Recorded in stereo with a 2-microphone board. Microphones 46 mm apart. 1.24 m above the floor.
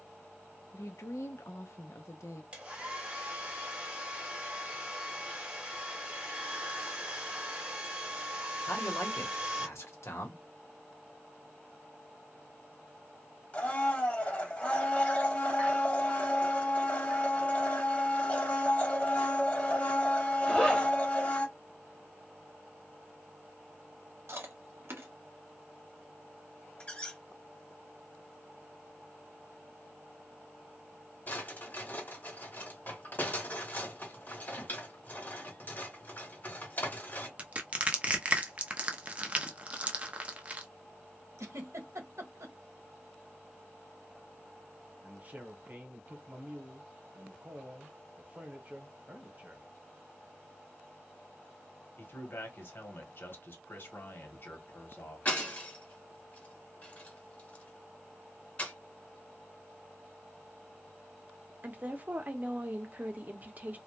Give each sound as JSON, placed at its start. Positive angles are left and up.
{"t": 0.7, "sound": "a woman speaking", "side_deg": 80, "distance_m": 0.6}
{"t": 2.5, "sound": "a hair dryer", "side_deg": -25, "distance_m": 1.0}
{"t": 8.7, "sound": "a man speaking", "side_deg": 75, "distance_m": 1.0}
{"t": 13.5, "sound": "a blender", "side_deg": 30, "distance_m": 1.2}
{"t": 20.5, "sound": "a zipper", "side_deg": 20, "distance_m": 1.0}
{"t": 24.3, "sound": "chewing", "side_deg": -60, "distance_m": 0.9}
{"t": 26.8, "sound": "a squeak", "side_deg": 30, "distance_m": 1.0}
{"t": 31.3, "sound": "a drawer", "side_deg": 40, "distance_m": 1.4}
{"t": 37.4, "sound": "crushing", "side_deg": -30, "distance_m": 0.5}
{"t": 41.4, "sound": "a giggle", "side_deg": -90, "distance_m": 0.7}
{"t": 45.0, "sound": "a man speaking", "side_deg": -35, "distance_m": 1.0}
{"t": 52.0, "sound": "a man speaking", "side_deg": 50, "distance_m": 1.1}
{"t": 55.2, "sound": "breaking glass", "side_deg": 30, "distance_m": 1.4}
{"t": 61.6, "sound": "a woman speaking", "side_deg": -35, "distance_m": 0.7}